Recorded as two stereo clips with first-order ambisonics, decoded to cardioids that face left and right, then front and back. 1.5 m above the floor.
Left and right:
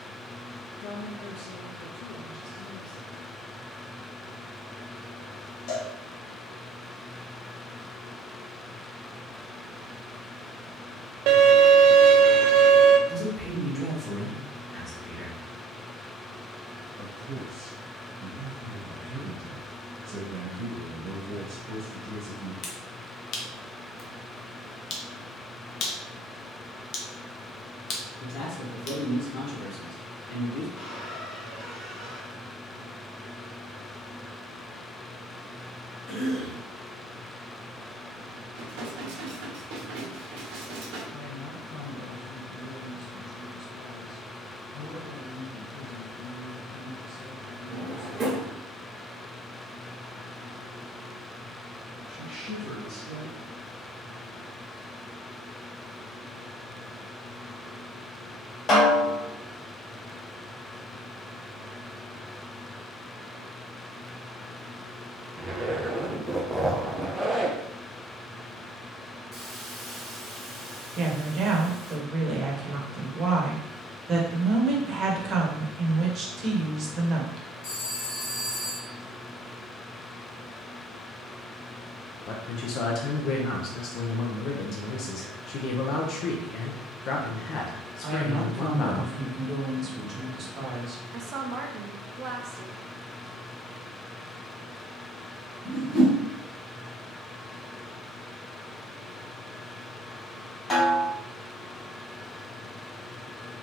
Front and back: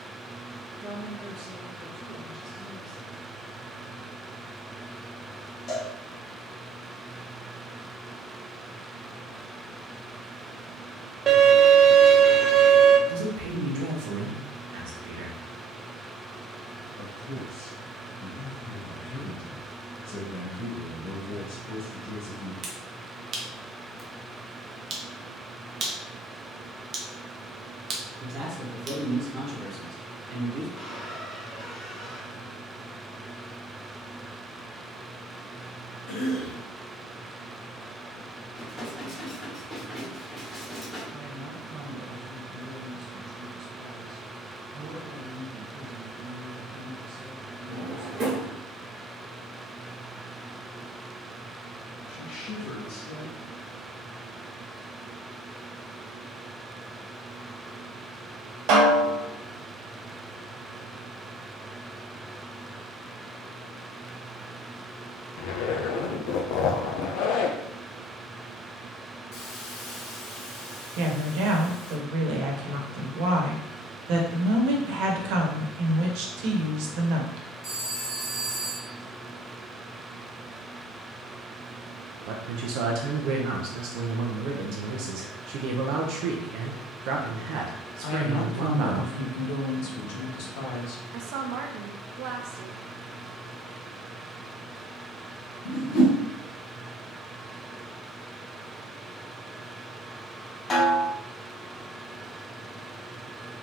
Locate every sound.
0.8 s a woman speaking: 95° left, 0.9 m
5.7 s a cowbell: 65° left, 1.3 m
11.3 s a violin: 115° right, 0.5 m
13.1 s a man speaking: 175° left, 1.2 m
17.0 s a man speaking: 25° right, 1.8 m
22.6 s a finger snap: 125° left, 0.7 m
28.2 s a man speaking: 115° left, 1.2 m
30.8 s a squeak: 70° left, 2.0 m
36.1 s a cough: 20° left, 2.0 m
38.5 s dishes clattering: 90° right, 1.4 m
41.1 s a woman speaking: 125° left, 0.9 m
47.7 s a drawer: 150° right, 1.4 m
52.1 s a woman speaking: 25° left, 2 m
58.7 s a snare drum: 150° left, 1.4 m
65.4 s a zipper: straight ahead, 0.6 m
69.3 s a hiss: 20° left, 2.5 m
71.0 s a woman speaking: 155° right, 1.0 m
77.6 s a phone ringing: 65° left, 2.5 m
82.3 s a man speaking: 145° left, 0.7 m
88.0 s a woman speaking: 20° right, 1.2 m
91.1 s a woman speaking: 150° right, 0.6 m
95.7 s a whoosh: 5° left, 1.9 m
100.7 s a snare drum: 40° left, 1.1 m